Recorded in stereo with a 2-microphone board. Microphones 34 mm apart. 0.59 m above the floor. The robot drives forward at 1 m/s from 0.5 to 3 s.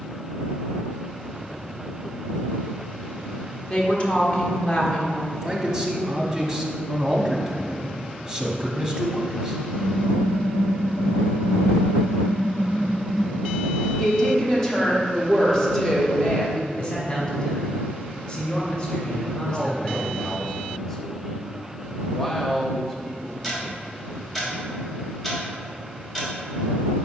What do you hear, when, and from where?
3.7 s a woman speaking: 35° left (ahead or behind), 1.0 m
5.3 s a man speaking: 5° right (ahead or behind), 0.6 m
9.7 s typing on a keyboard: 45° left (ahead or behind), 2 m
14.0 s a woman speaking: 20° left (ahead or behind), 1.3 m
16.8 s a man speaking: 35° left (ahead or behind), 1.5 m
19.5 s a man speaking: 15° left (ahead or behind), 0.8 m
23.4 s ticking: 10° left (ahead or behind), 1.4 m